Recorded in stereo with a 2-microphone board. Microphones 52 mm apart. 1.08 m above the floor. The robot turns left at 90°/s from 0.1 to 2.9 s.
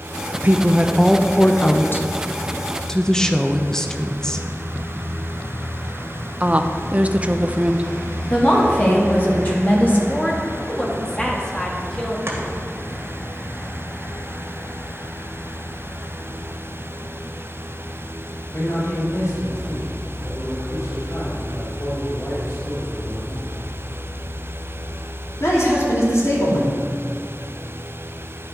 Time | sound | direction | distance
0.3 | a woman speaking | 110° right | 0.8 m
6.4 | a woman speaking | 30° right (ahead or behind) | 0.6 m
8.3 | a woman speaking | 40° left (ahead or behind) | 1.7 m
10.1 | a woman speaking | 15° left (ahead or behind) | 1.7 m
12.3 | chopping | 55° right (ahead or behind) | 1.9 m
18.5 | a man speaking | 85° left | 3.5 m
25.4 | a man speaking | 70° left (ahead or behind) | 3 m